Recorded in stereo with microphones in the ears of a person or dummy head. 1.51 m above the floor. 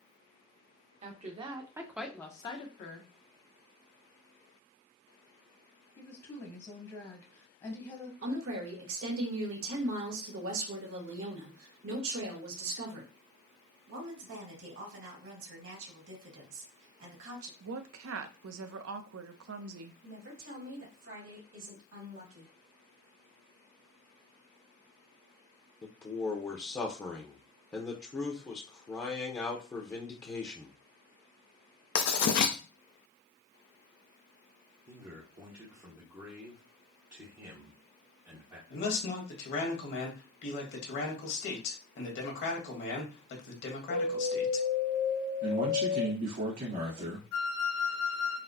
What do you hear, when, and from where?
1.0 s a woman speaking: 45° right (ahead or behind), 0.9 m; by 3.1 s 45° left (ahead or behind), 0.8 m
6.0 s a woman speaking: 30° left (ahead or behind), 0.9 m
8.2 s a woman speaking: 75° right (ahead or behind), 1.4 m
13.9 s a woman speaking: 70° right (ahead or behind), 1.8 m
17.6 s a woman speaking: 80° right, 0.5 m
20.0 s a woman speaking: 70° right (ahead or behind), 2.0 m
25.8 s a man speaking: 20° left (ahead or behind), 0.6 m
31.9 s writing: 55° left (ahead or behind), 0.5 m
34.9 s a man speaking: 25° right (ahead or behind), 0.7 m
38.7 s a man speaking: 70° left (ahead or behind), 1.5 m
43.9 s an alarm: 70° left (ahead or behind), 1.2 m
45.4 s a man speaking: 60° right (ahead or behind), 1.5 m
47.3 s a flute: 75° left (ahead or behind), 1.4 m